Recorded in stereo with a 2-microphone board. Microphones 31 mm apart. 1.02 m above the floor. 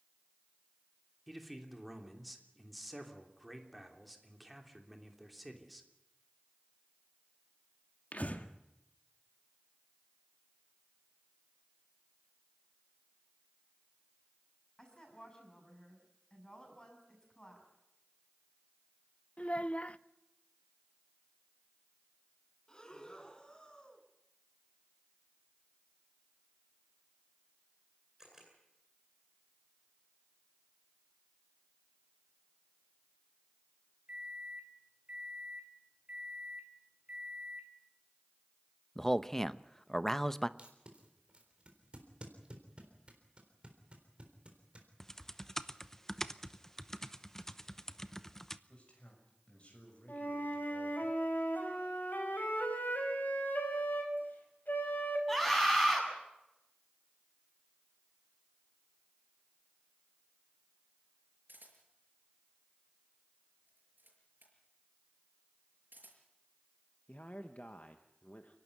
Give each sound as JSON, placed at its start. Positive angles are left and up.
{"t": 1.3, "sound": "a man speaking", "side_deg": 0, "distance_m": 3.0}
{"t": 8.1, "sound": "breathing", "side_deg": 55, "distance_m": 1.5}
{"t": 14.8, "sound": "a woman speaking", "side_deg": 20, "distance_m": 7.5}
{"t": 19.4, "sound": "a child speaking", "side_deg": 45, "distance_m": 0.7}
{"t": 22.7, "sound": "breathing", "side_deg": 25, "distance_m": 2.5}
{"t": 28.2, "sound": "a camera shutter", "side_deg": -10, "distance_m": 9.0}
{"t": 34.1, "sound": "a microwave", "side_deg": -50, "distance_m": 3.5}
{"t": 39.0, "sound": "a man speaking", "side_deg": 15, "distance_m": 0.7}
{"t": 40.6, "sound": "tape being pulled", "side_deg": -40, "distance_m": 4.0}
{"t": 45.0, "sound": "typing on a keyboard", "side_deg": 15, "distance_m": 0.8}
{"t": 48.7, "sound": "a man speaking", "side_deg": 40, "distance_m": 6.5}
{"t": 50.1, "sound": "a flute", "side_deg": 80, "distance_m": 5.0}
{"t": 55.3, "sound": "a scream", "side_deg": 0, "distance_m": 7.0}
{"t": 61.5, "sound": "a camera shutter", "side_deg": -85, "distance_m": 6.0}
{"t": 67.1, "sound": "a man speaking", "side_deg": 55, "distance_m": 1.2}